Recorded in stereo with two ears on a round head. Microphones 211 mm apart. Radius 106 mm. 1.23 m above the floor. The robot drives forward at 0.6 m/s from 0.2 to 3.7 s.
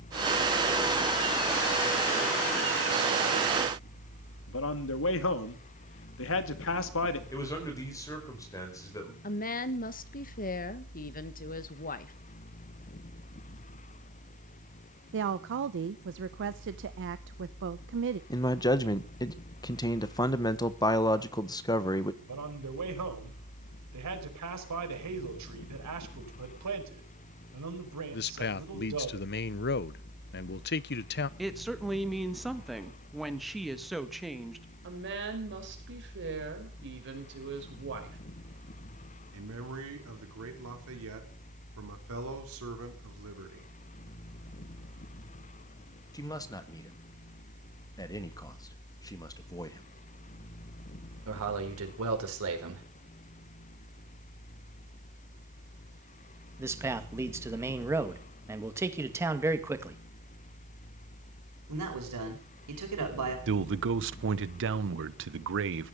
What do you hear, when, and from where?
4.5 s a man speaking: 60° left (ahead or behind), 2 m
7.3 s a man speaking: 15° left (ahead or behind), 5 m
9.2 s a woman speaking: 35° left (ahead or behind), 1.4 m
15.1 s a woman speaking: 55° right (ahead or behind), 0.7 m
18.3 s a man speaking: 15° left (ahead or behind), 1.1 m
22.2 s a man speaking: 80° right, 4.5 m
28.1 s a man speaking: 45° left (ahead or behind), 0.6 m
31.4 s a woman speaking: centre (ahead or behind), 1.4 m
34.8 s a woman speaking: 55° right (ahead or behind), 6 m
39.3 s a man speaking: 65° right (ahead or behind), 4 m
46.1 s a man speaking: 15° left (ahead or behind), 1.6 m
51.3 s a man speaking: 60° right (ahead or behind), 4.5 m
56.6 s a man speaking: 10° right (ahead or behind), 1.8 m
61.7 s a man speaking: 85° right, 5.5 m
63.5 s a man speaking: 55° right (ahead or behind), 0.9 m